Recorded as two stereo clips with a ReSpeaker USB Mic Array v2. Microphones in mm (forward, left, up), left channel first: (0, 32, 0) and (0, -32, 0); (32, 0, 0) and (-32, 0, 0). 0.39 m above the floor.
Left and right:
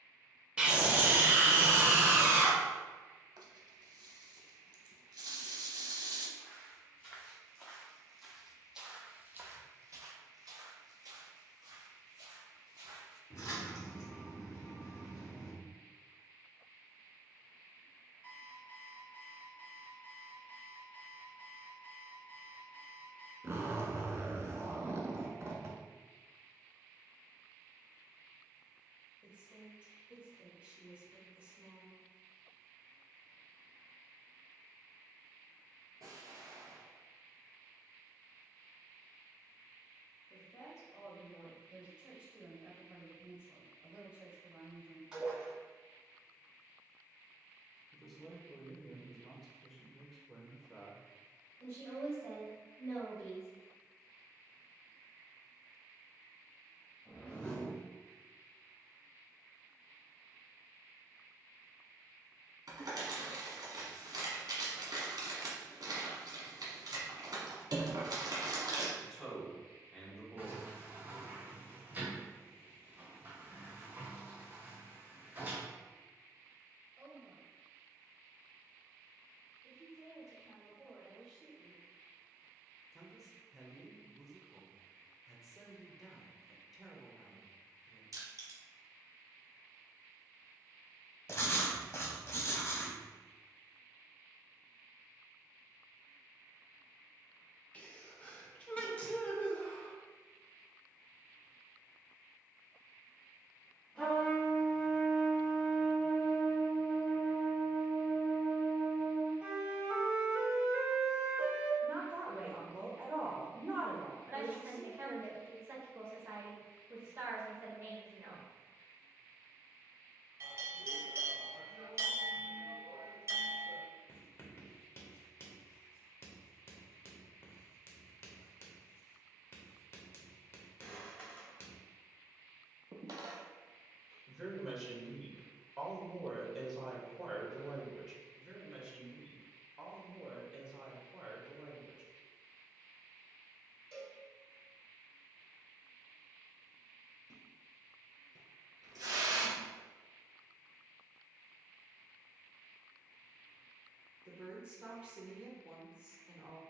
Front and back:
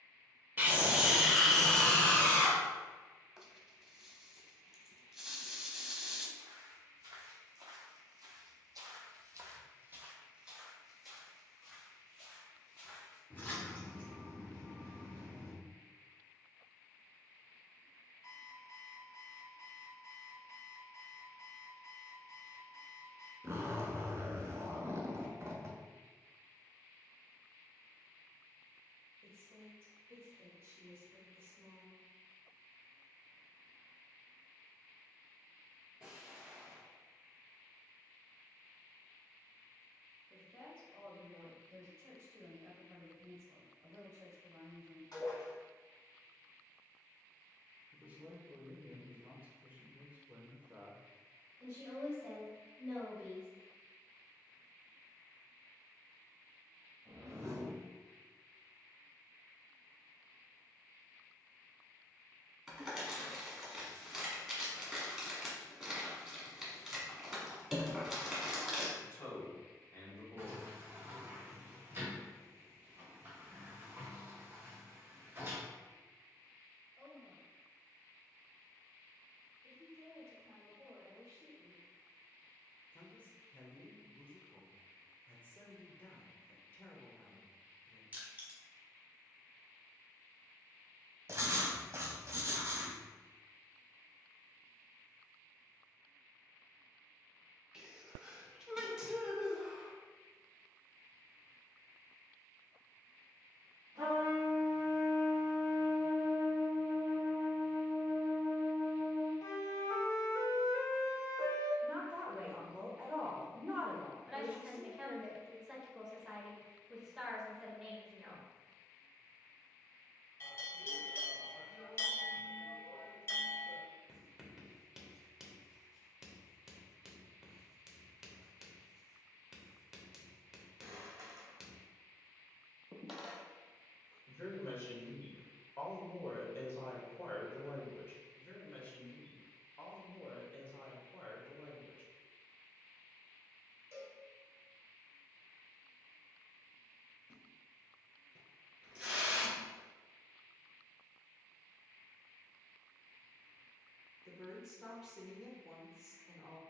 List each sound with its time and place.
0.6 s a scream: 150° right, 0.9 m; by 2.6 s 45° right, 1.2 m
3.4 s a rattle: 100° right, 0.6 m
6.4 s footsteps: 155° left, 1.8 m; by 13.2 s 70° right, 2 m
13.3 s a splash: 60° left, 1.7 m
18.2 s an alarm clock: 30° left, 1.1 m
23.4 s a zipper: 135° right, 0.7 m
29.2 s a woman speaking: 155° right, 1.1 m
36.0 s an explosion: 105° right, 1.2 m
40.3 s a woman speaking: 70° left, 1.6 m
41.7 s a woman speaking: 160° right, 1.5 m
45.1 s dishes clattering: 10° right, 1.8 m
47.9 s a man speaking: 175° left, 0.8 m
51.6 s a woman speaking: 125° left, 1.6 m
57.0 s a whoosh: 160° left, 1.2 m
62.7 s crumpling: 95° right, 1.3 m
69.0 s a man speaking: 5° left, 1.8 m
70.4 s a sliding door: 140° right, 1.4 m
77.0 s a woman speaking: 50° right, 1.5 m
79.6 s a woman speaking: 175° left, 2.0 m
82.9 s a man speaking: 5° right, 0.9 m
88.1 s crushing: 115° right, 1.1 m
91.3 s writing: 135° left, 0.8 m
97.7 s a sneeze: 115° left, 0.8 m
104.0 s a trumpet: 160° left, 1.8 m
109.4 s a flute: 15° right, 0.7 m
111.8 s a woman speaking: 130° right, 0.9 m
114.3 s a woman speaking: 105° right, 1.3 m
120.4 s a bell: 50° right, 0.5 m
124.1 s writing: 105° left, 0.7 m
130.8 s footsteps: 155° left, 2.0 m; by 134.2 s 65° right, 1.6 m
134.3 s a woman speaking: 5° right, 1.1 m
138.3 s a woman speaking: 35° right, 0.9 m
143.9 s a cowbell: 170° left, 1.9 m
147.3 s a splash: 105° right, 1.4 m
154.2 s a woman speaking: 115° right, 0.9 m